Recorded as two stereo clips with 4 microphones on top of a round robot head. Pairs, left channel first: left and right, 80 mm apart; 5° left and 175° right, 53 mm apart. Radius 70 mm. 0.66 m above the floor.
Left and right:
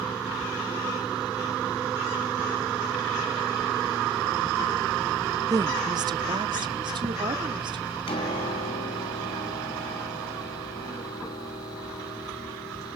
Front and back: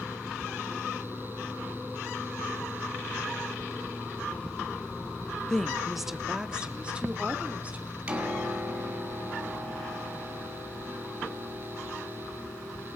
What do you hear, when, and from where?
5.5 s a woman speaking: 75° right, 0.7 m; by 8.0 s 110° right, 1.8 m
8.1 s a piano: 120° left, 2.5 m